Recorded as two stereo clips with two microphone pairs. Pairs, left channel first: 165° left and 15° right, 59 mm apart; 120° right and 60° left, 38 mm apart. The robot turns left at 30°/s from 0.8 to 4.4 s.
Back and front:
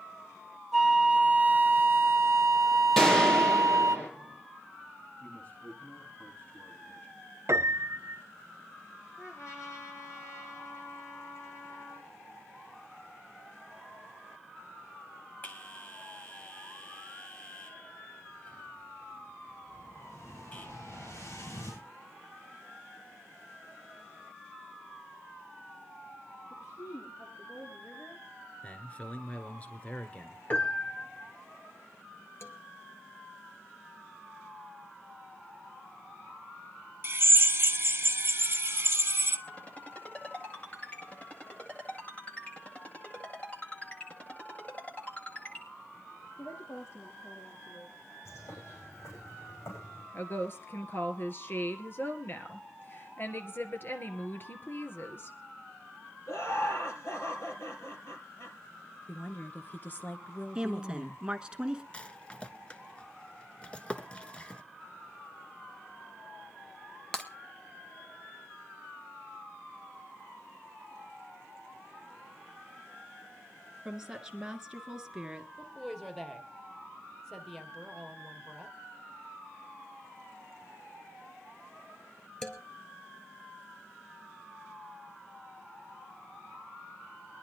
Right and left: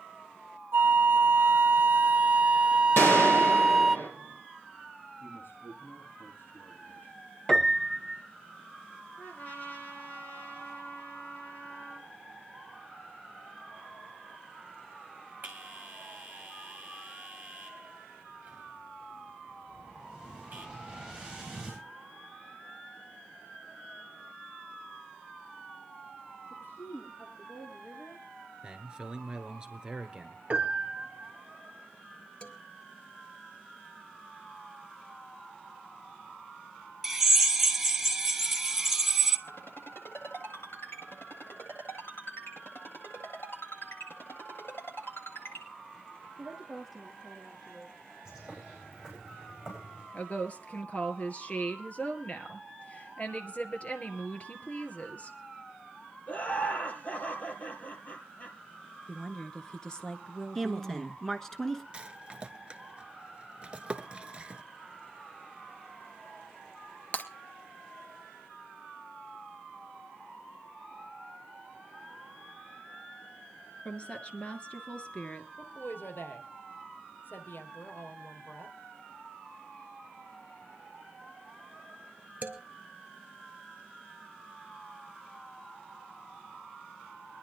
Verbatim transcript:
Then filling my lungs with air again. A ghost can call his shade his own now, and exhibit any mood he pleases. He wondered if he disliked Will Hamilton, March twentieth. From such masterful spirit. What boys are they? Said the Emperor all in one breath.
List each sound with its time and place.
0.7 s a flute: 65° left, 0.7 m; by 4.0 s 30° right, 0.7 m
3.0 s a gunshot: 110° right, 3.5 m; by 4.1 s 145° right, 3.5 m
5.2 s a man speaking: 130° right, 8.5 m
7.5 s a piano: 50° right, 1.0 m
9.2 s a trumpet: 165° right, 5.5 m
15.4 s a bell: 105° left, 1.8 m
19.7 s an explosion: 135° left, 8.5 m
26.5 s a woman speaking: 160° right, 8.5 m
28.6 s a man speaking: 115° left, 2.0 m
30.5 s a piano: 115° left, 1.7 m
32.4 s a man speaking: 170° right, 2.5 m
37.0 s a drill: 20° right, 1.1 m
39.5 s a ringtone: 135° right, 8.5 m
46.4 s a woman speaking: 150° left, 3 m
48.2 s a bird: 140° left, 9 m
50.1 s a woman speaking: 160° right, 2.0 m
56.3 s laughter: 160° right, 3.5 m
59.1 s a woman speaking: 170° right, 1.3 m
60.5 s a woman speaking: 65° right, 1.2 m
61.9 s a rattle: 105° left, 0.7 m
67.1 s breaking glass: 120° right, 1.2 m
73.8 s a woman speaking: 85° right, 1.5 m
75.6 s a woman speaking: 110° right, 2.5 m
82.4 s a man speaking: 105° left, 1.8 m